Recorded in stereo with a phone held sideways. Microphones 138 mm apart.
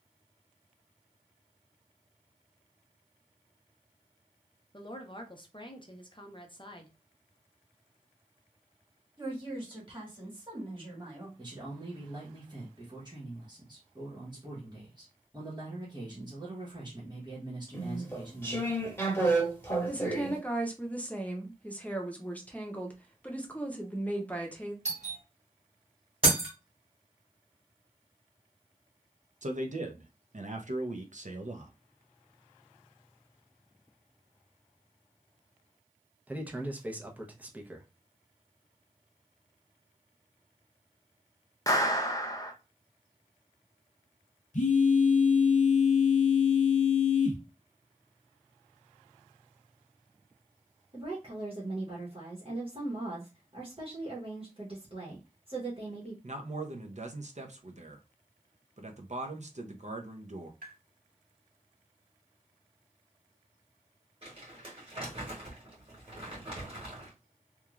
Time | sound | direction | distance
4.7 | a woman speaking | 35° left (ahead or behind) | 0.6 m
9.2 | a woman speaking | 35° right (ahead or behind) | 1.6 m
11.4 | a man speaking | 30° right (ahead or behind) | 0.9 m
17.7 | chewing | 15° left (ahead or behind) | 0.9 m
19.9 | a woman speaking | 10° left (ahead or behind) | 0.6 m
24.9 | a doorbell | 50° right (ahead or behind) | 1.0 m
26.2 | breaking glass | 45° right (ahead or behind) | 1.5 m
29.4 | a man speaking | 55° right (ahead or behind) | 0.6 m
36.3 | a man speaking | 10° right (ahead or behind) | 0.6 m
41.7 | a clap | 25° left (ahead or behind) | 0.5 m
44.5 | a phone buzzing | 60° left (ahead or behind) | 0.6 m
50.9 | a woman speaking | 40° right (ahead or behind) | 1.0 m
56.2 | a man speaking | 50° right (ahead or behind) | 0.5 m
60.6 | tapping | 90° right | 1.8 m
64.2 | crumpling | 40° right (ahead or behind) | 1.6 m